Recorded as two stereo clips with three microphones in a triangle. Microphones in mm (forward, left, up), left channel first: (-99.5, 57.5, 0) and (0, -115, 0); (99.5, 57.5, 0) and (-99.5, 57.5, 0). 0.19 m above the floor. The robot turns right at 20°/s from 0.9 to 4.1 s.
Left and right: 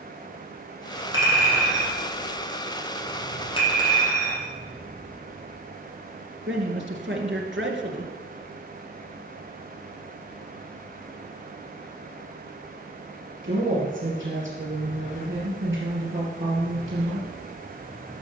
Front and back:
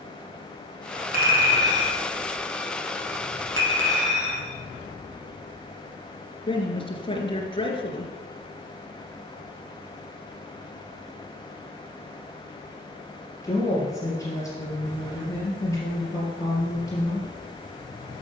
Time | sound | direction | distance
1.1 | a clink | 135° left | 3.5 m
6.5 | a man speaking | 60° right | 2.5 m
13.4 | a woman speaking | 75° right | 3.5 m